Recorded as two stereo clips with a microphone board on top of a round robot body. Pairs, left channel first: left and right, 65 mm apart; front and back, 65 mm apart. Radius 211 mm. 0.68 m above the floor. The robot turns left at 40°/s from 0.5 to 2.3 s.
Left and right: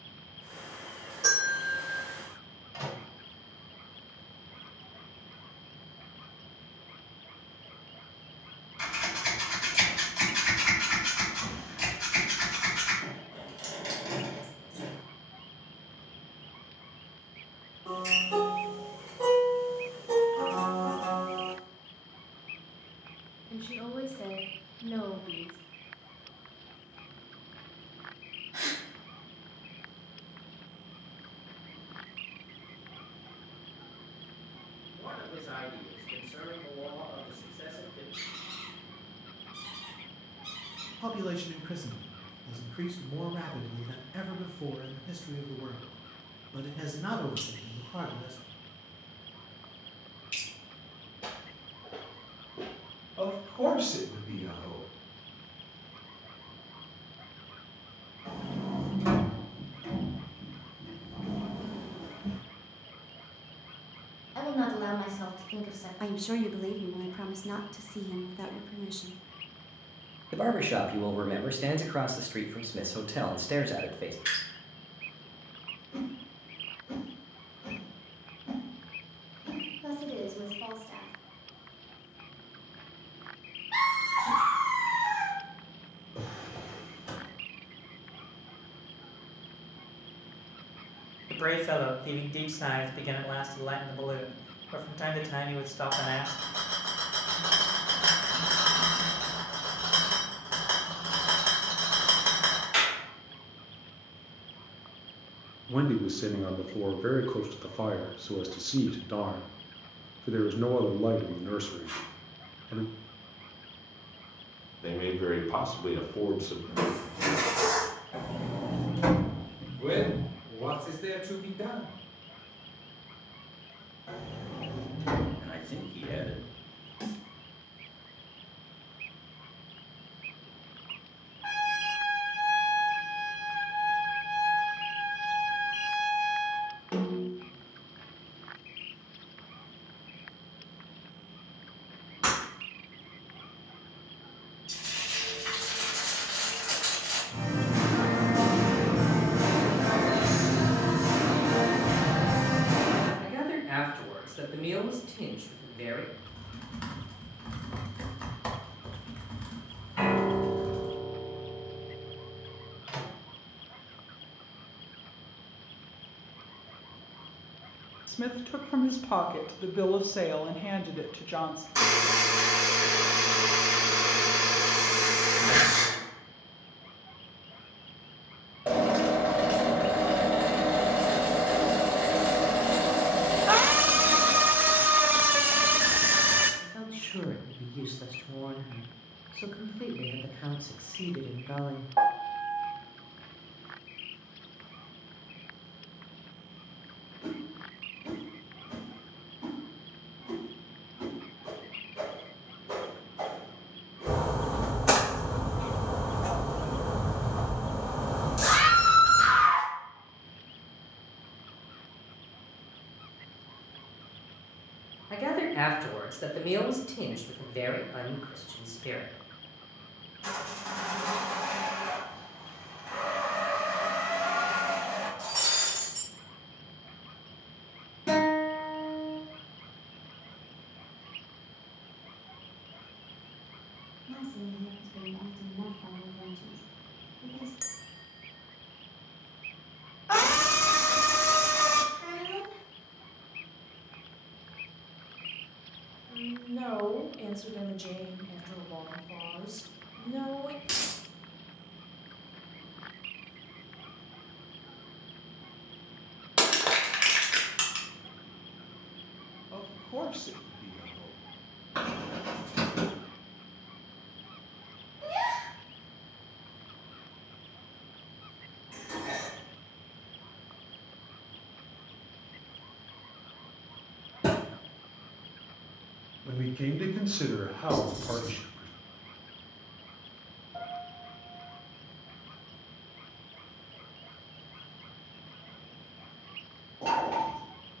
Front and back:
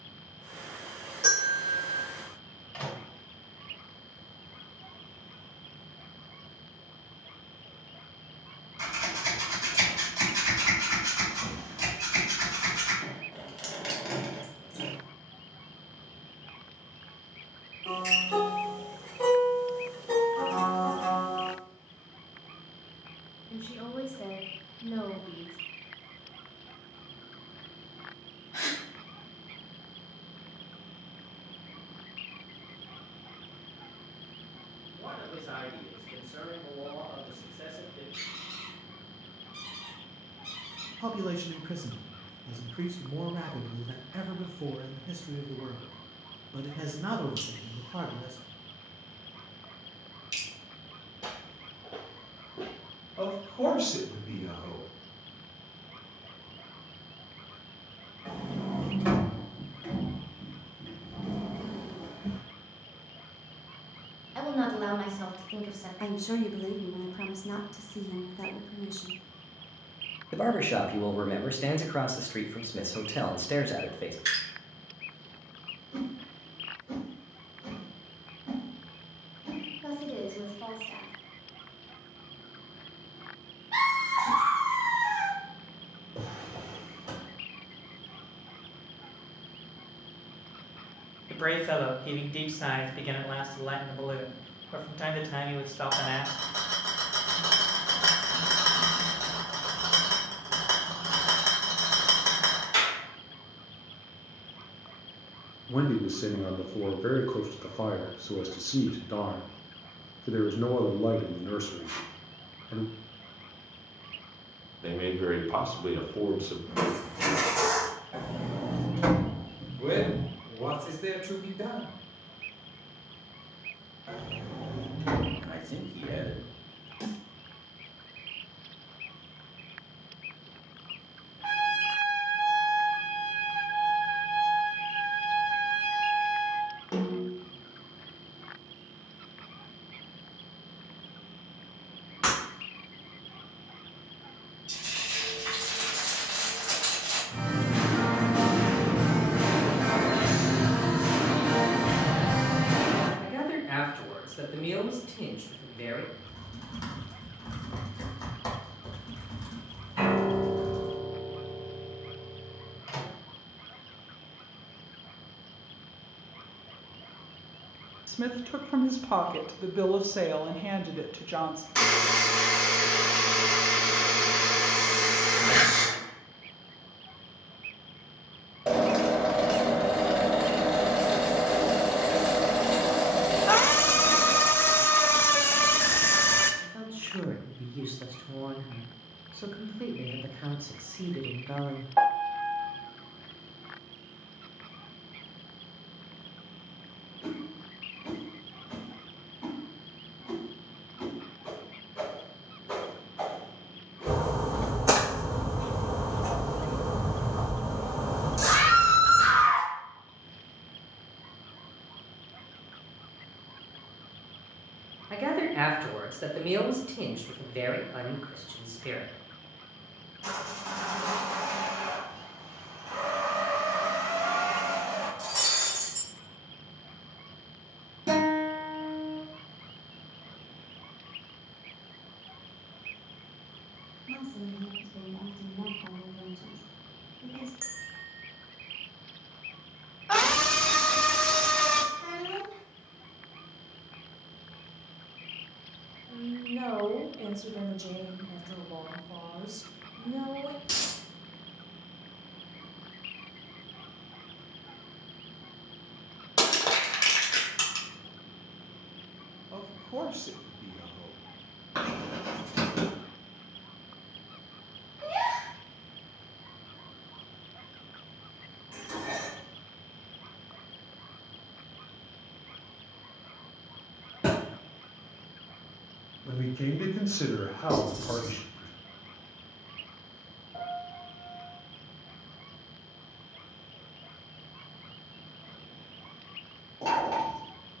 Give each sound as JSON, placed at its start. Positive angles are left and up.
{"t": 1.2, "sound": "a bell", "azimuth_deg": -130, "distance_m": 0.9}
{"t": 2.7, "sound": "a microwave", "azimuth_deg": -65, "distance_m": 1.3}
{"t": 8.8, "sound": "scissors", "azimuth_deg": -170, "distance_m": 1.9}
{"t": 13.0, "sound": "dripping", "azimuth_deg": -90, "distance_m": 0.8}
{"t": 17.9, "sound": "a guitar", "azimuth_deg": -60, "distance_m": 1.0}
{"t": 23.5, "sound": "a woman speaking", "azimuth_deg": 35, "distance_m": 0.6}
{"t": 28.5, "sound": "a gasp", "azimuth_deg": -45, "distance_m": 0.6}
{"t": 34.9, "sound": "a man speaking", "azimuth_deg": 135, "distance_m": 1.4}
{"t": 38.1, "sound": "a squeak", "azimuth_deg": 115, "distance_m": 0.5}
{"t": 41.0, "sound": "a man speaking", "azimuth_deg": -170, "distance_m": 0.6}
{"t": 47.4, "sound": "dripping", "azimuth_deg": 155, "distance_m": 0.9}
{"t": 51.2, "sound": "footsteps", "azimuth_deg": 155, "distance_m": 0.7}
{"t": 53.2, "sound": "a man speaking", "azimuth_deg": -30, "distance_m": 1.1}
{"t": 58.2, "sound": "a sliding door", "azimuth_deg": -110, "distance_m": 1.4}
{"t": 64.3, "sound": "a woman speaking", "azimuth_deg": 100, "distance_m": 0.8}
{"t": 66.0, "sound": "a woman speaking", "azimuth_deg": 10, "distance_m": 0.5}
{"t": 70.3, "sound": "a man speaking", "azimuth_deg": -45, "distance_m": 0.7}
{"t": 74.2, "sound": "dripping", "azimuth_deg": -160, "distance_m": 1.3}
{"t": 75.9, "sound": "a whoosh", "azimuth_deg": 160, "distance_m": 1.3}
{"t": 79.8, "sound": "a woman speaking", "azimuth_deg": -55, "distance_m": 1.0}
{"t": 83.7, "sound": "laughter", "azimuth_deg": 170, "distance_m": 1.8}
{"t": 86.2, "sound": "a drawer", "azimuth_deg": -165, "distance_m": 1.7}
{"t": 91.3, "sound": "a man speaking", "azimuth_deg": 60, "distance_m": 0.7}
{"t": 95.9, "sound": "a rattle", "azimuth_deg": -135, "distance_m": 0.8}
{"t": 102.7, "sound": "a clap", "azimuth_deg": -165, "distance_m": 1.1}
{"t": 105.7, "sound": "a man speaking", "azimuth_deg": -5, "distance_m": 0.5}
{"t": 111.8, "sound": "tape being pulled", "azimuth_deg": -160, "distance_m": 1.4}
{"t": 114.8, "sound": "a man speaking", "azimuth_deg": 130, "distance_m": 0.7}
{"t": 116.7, "sound": "crushing", "azimuth_deg": -100, "distance_m": 1.0}
{"t": 118.1, "sound": "a sliding door", "azimuth_deg": 130, "distance_m": 1.2}
{"t": 119.8, "sound": "a man speaking", "azimuth_deg": -145, "distance_m": 1.3}
{"t": 124.1, "sound": "a sliding door", "azimuth_deg": 125, "distance_m": 0.6}
{"t": 125.4, "sound": "a man speaking", "azimuth_deg": 160, "distance_m": 0.6}
{"t": 127.0, "sound": "a snare drum", "azimuth_deg": 160, "distance_m": 1.7}
{"t": 131.4, "sound": "a trumpet", "azimuth_deg": 155, "distance_m": 1.5}
{"t": 136.9, "sound": "a snare drum", "azimuth_deg": 25, "distance_m": 0.9}
{"t": 142.2, "sound": "breaking glass", "azimuth_deg": -80, "distance_m": 0.7}
{"t": 144.7, "sound": "frying", "azimuth_deg": 180, "distance_m": 1.0}
{"t": 147.3, "sound": "singing", "azimuth_deg": -110, "distance_m": 1.0}
{"t": 153.2, "sound": "a man speaking", "azimuth_deg": -40, "distance_m": 1.2}
{"t": 156.2, "sound": "typing on a keyboard", "azimuth_deg": 20, "distance_m": 0.7}
{"t": 160.0, "sound": "a piano", "azimuth_deg": 145, "distance_m": 1.5}
{"t": 162.9, "sound": "a microwave", "azimuth_deg": -20, "distance_m": 1.0}
{"t": 168.1, "sound": "a woman speaking", "azimuth_deg": 140, "distance_m": 0.5}
{"t": 171.8, "sound": "a buzzer", "azimuth_deg": -70, "distance_m": 1.6}
{"t": 178.7, "sound": "a drill", "azimuth_deg": -115, "distance_m": 1.0}
{"t": 183.5, "sound": "a scream", "azimuth_deg": -40, "distance_m": 0.5}
{"t": 186.6, "sound": "a woman speaking", "azimuth_deg": 140, "distance_m": 0.7}
{"t": 192.0, "sound": "a piano", "azimuth_deg": -105, "distance_m": 0.7}
{"t": 197.2, "sound": "a whoosh", "azimuth_deg": -75, "distance_m": 1.5}
{"t": 204.1, "sound": "a splash", "azimuth_deg": -170, "distance_m": 1.5}
{"t": 208.4, "sound": "a scream", "azimuth_deg": 30, "distance_m": 1.1}
{"t": 215.1, "sound": "a man speaking", "azimuth_deg": 125, "distance_m": 0.8}
{"t": 220.2, "sound": "sawing", "azimuth_deg": -150, "distance_m": 1.7}
{"t": 225.2, "sound": "breaking glass", "azimuth_deg": 165, "distance_m": 1.3}
{"t": 228.1, "sound": "a guitar", "azimuth_deg": 170, "distance_m": 0.7}
{"t": 234.1, "sound": "a woman speaking", "azimuth_deg": -125, "distance_m": 1.6}
{"t": 237.6, "sound": "a bell", "azimuth_deg": -165, "distance_m": 0.7}
{"t": 240.1, "sound": "a scream", "azimuth_deg": 70, "distance_m": 0.7}
{"t": 241.9, "sound": "a child speaking", "azimuth_deg": -175, "distance_m": 1.0}
{"t": 246.1, "sound": "a woman speaking", "azimuth_deg": 175, "distance_m": 0.7}
{"t": 250.6, "sound": "a dropped coin", "azimuth_deg": -5, "distance_m": 0.8}
{"t": 256.4, "sound": "crushing", "azimuth_deg": -15, "distance_m": 0.9}
{"t": 259.5, "sound": "a man speaking", "azimuth_deg": 155, "distance_m": 0.5}
{"t": 261.8, "sound": "writing", "azimuth_deg": -140, "distance_m": 1.5}
{"t": 265.0, "sound": "a gasp", "azimuth_deg": -105, "distance_m": 0.6}
{"t": 268.7, "sound": "dishes clattering", "azimuth_deg": 165, "distance_m": 1.6}
{"t": 274.2, "sound": "a thud", "azimuth_deg": -100, "distance_m": 1.0}
{"t": 276.2, "sound": "a man speaking", "azimuth_deg": -20, "distance_m": 0.7}
{"t": 277.7, "sound": "writing", "azimuth_deg": -160, "distance_m": 2.0}
{"t": 280.5, "sound": "a piano", "azimuth_deg": 180, "distance_m": 1.5}
{"t": 286.8, "sound": "knocking", "azimuth_deg": -150, "distance_m": 1.3}